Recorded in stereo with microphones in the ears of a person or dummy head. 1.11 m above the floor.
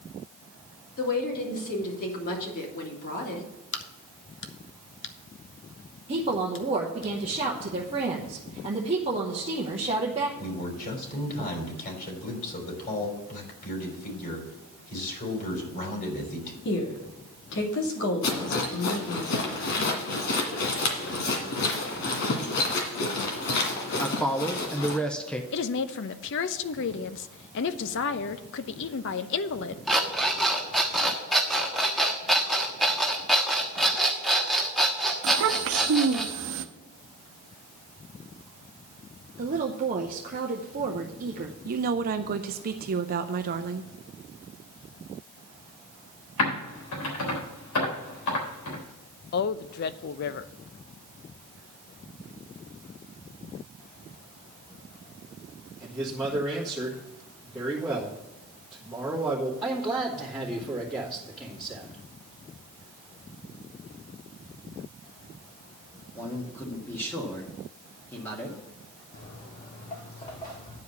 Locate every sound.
1.0 s a woman speaking: 50° left (ahead or behind), 3 m
3.7 s a crack: 50° left (ahead or behind), 0.7 m
6.1 s a woman speaking: 30° right (ahead or behind), 0.8 m
10.4 s a man speaking: 50° left (ahead or behind), 3.5 m
16.6 s a woman speaking: 70° left (ahead or behind), 1.9 m
18.2 s a rattle: 65° left (ahead or behind), 1.9 m
24.0 s a man speaking: 5° left (ahead or behind), 0.7 m
25.5 s a woman speaking: 65° left (ahead or behind), 0.8 m
29.9 s an alarm clock: centre (ahead or behind), 1.2 m
35.2 s a child speaking: 70° right (ahead or behind), 0.8 m
39.4 s a woman speaking: 40° right (ahead or behind), 0.6 m
41.6 s a woman speaking: 50° right (ahead or behind), 0.6 m
46.4 s typing on a keyboard: 85° left, 3.5 m
49.3 s a man speaking: 50° left (ahead or behind), 0.5 m
55.8 s a man speaking: centre (ahead or behind), 1.6 m
59.6 s a man speaking: centre (ahead or behind), 2.5 m
66.1 s a man speaking: 15° left (ahead or behind), 1.7 m
69.1 s footsteps: 55° left (ahead or behind), 2.5 m; by 70.8 s 30° left (ahead or behind), 3 m